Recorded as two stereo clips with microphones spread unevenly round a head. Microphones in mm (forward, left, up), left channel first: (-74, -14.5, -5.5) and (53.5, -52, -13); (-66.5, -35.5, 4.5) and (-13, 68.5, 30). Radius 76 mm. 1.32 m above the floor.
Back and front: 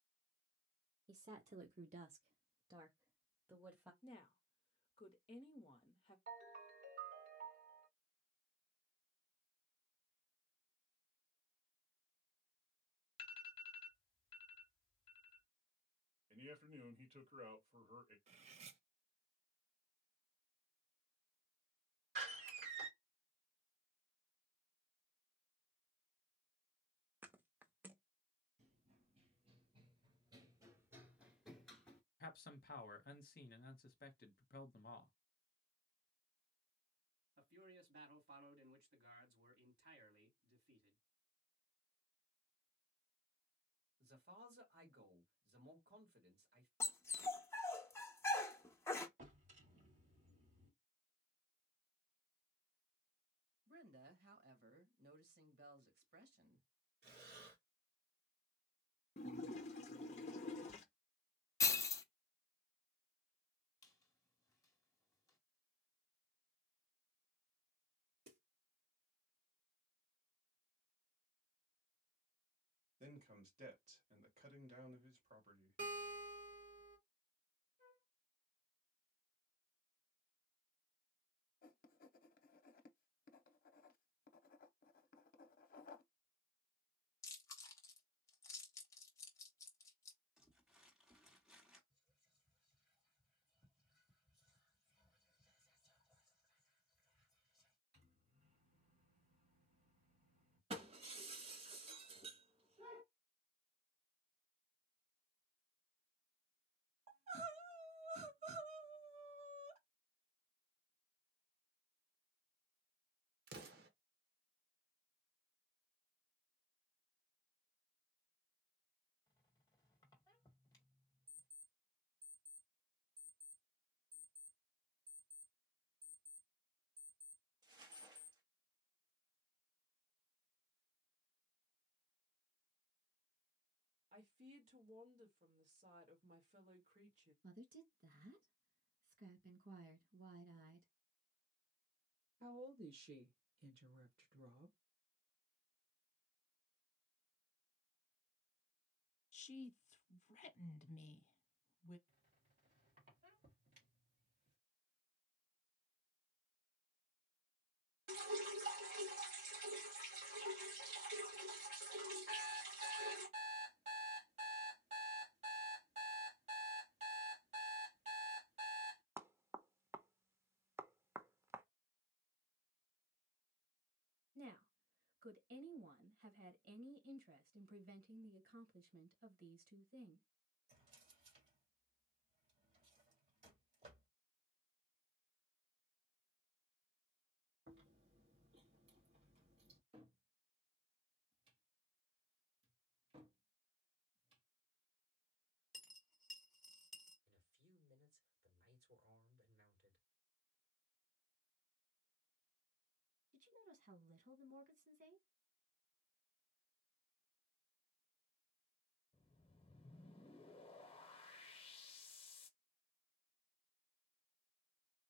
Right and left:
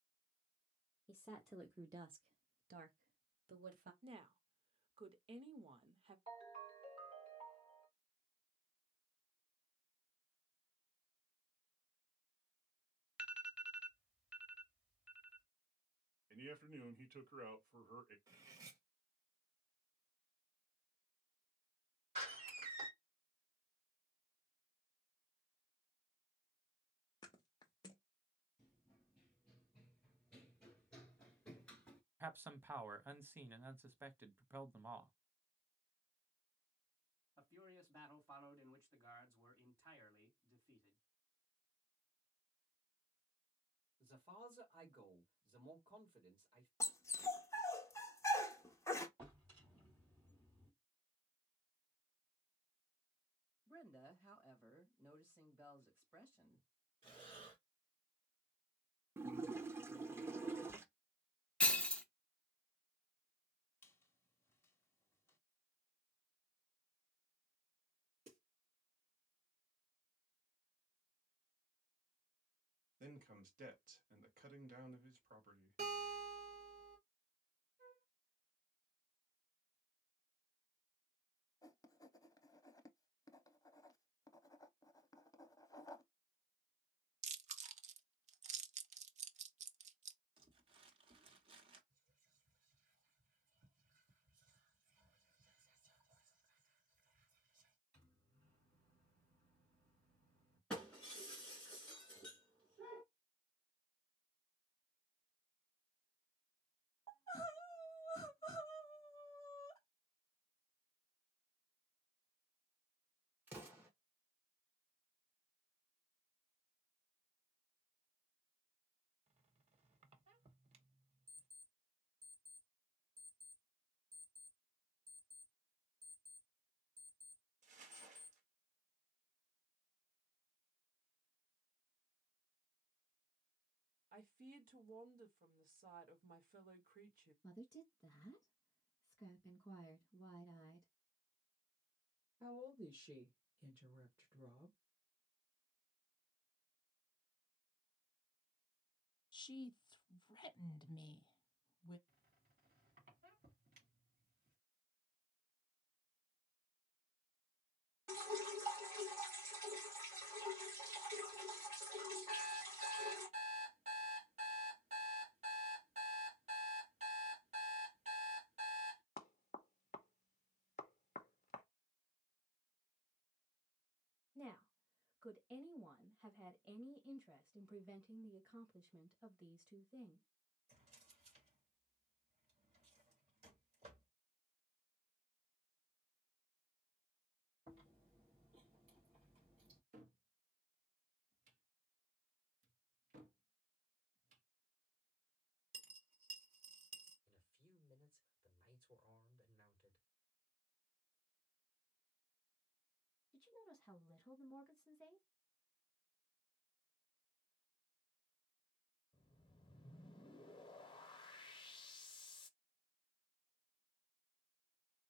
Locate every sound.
1.1 s a woman speaking: 55° right, 0.7 m; by 3.9 s 65° left, 1.2 m
4.0 s a woman speaking: 105° left, 0.9 m
6.3 s a ringtone: 5° left, 2.5 m
13.2 s an alarm: 155° left, 1.0 m
16.3 s a man speaking: 35° left, 1.4 m
18.3 s cutlery clinking: 15° left, 0.6 m
22.1 s a door slam: 10° left, 2.5 m
27.2 s a thud: 80° right, 0.7 m
28.6 s running footsteps: 20° right, 1.9 m; by 32.0 s 135° left, 1.3 m
32.2 s a man speaking: 140° left, 0.8 m
37.4 s a man speaking: 10° right, 2.5 m
44.0 s a man speaking: straight ahead, 2 m
46.8 s a dog barking: straight behind, 0.7 m
49.2 s a drawer: 10° left, 2.5 m
53.7 s a woman speaking: 15° right, 1.5 m
57.0 s breathing: 5° left, 2 m
59.2 s a splash: 125° left, 0.6 m
61.6 s breaking glass: 145° left, 0.6 m
63.8 s a squeak: 170° left, 0.9 m
68.3 s a snare drum: 20° left, 2.5 m
73.0 s a man speaking: 30° left, 1.6 m
75.8 s a guitar: 20° left, 2.5 m
77.8 s a flute: 30° left, 1.4 m
81.6 s writing: 175° right, 0.7 m
87.2 s chewing: 90° left, 0.7 m
90.4 s crumpling: 70° left, 1.0 m
91.9 s whispering: 70° left, 1.1 m
97.9 s a microwave: 15° left, 2.5 m
100.7 s breaking glass: 20° right, 1.6 m
107.1 s crying: 40° right, 1.2 m
113.5 s an explosion: 15° right, 0.9 m
119.3 s a squeak: 95° left, 1.1 m
121.3 s an alarm clock: 30° left, 1.6 m
127.6 s crumpling: 45° left, 1.2 m
134.1 s a woman speaking: 30° left, 1.4 m
137.4 s a woman speaking: 30° right, 1.5 m
142.4 s a woman speaking: 15° right, 1.1 m
149.3 s a woman speaking: 160° right, 0.7 m
152.1 s a squeak: 25° left, 1.9 m
158.1 s dripping: 10° right, 2.5 m
162.3 s an alarm clock: 30° left, 1.1 m
169.2 s knocking: 85° right, 0.5 m
174.3 s a woman speaking: 25° right, 1.3 m
180.7 s a drawer: 25° left, 1.9 m
187.7 s chewing: 10° left, 2 m
189.9 s a cupboard door: 40° left, 0.9 m
195.7 s a dropped coin: 75° left, 1.1 m
197.3 s a man speaking: 10° left, 2.5 m
203.3 s a woman speaking: 35° right, 1.2 m
209.1 s a whoosh: 150° right, 0.7 m